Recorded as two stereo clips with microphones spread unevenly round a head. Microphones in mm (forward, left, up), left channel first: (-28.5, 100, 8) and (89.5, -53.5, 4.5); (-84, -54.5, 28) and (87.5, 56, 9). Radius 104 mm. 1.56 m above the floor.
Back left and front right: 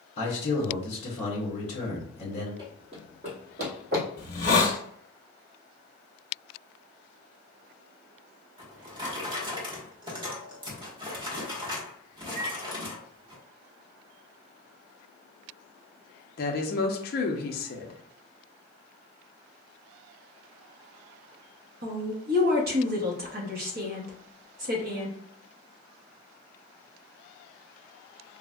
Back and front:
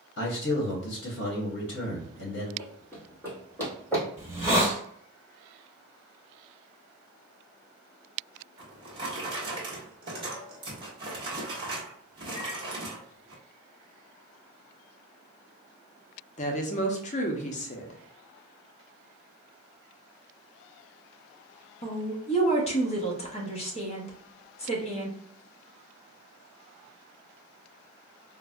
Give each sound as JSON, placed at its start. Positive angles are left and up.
{"t": 0.2, "sound": "a man speaking", "azimuth_deg": -175, "distance_m": 0.9}
{"t": 2.6, "sound": "running footsteps", "azimuth_deg": -95, "distance_m": 1.7}
{"t": 4.2, "sound": "a hiss", "azimuth_deg": 100, "distance_m": 1.0}
{"t": 8.6, "sound": "a drawer", "azimuth_deg": -20, "distance_m": 1.0}
{"t": 12.3, "sound": "a microwave", "azimuth_deg": -110, "distance_m": 1.7}
{"t": 16.4, "sound": "a woman speaking", "azimuth_deg": 165, "distance_m": 0.6}
{"t": 21.8, "sound": "a woman speaking", "azimuth_deg": -95, "distance_m": 0.9}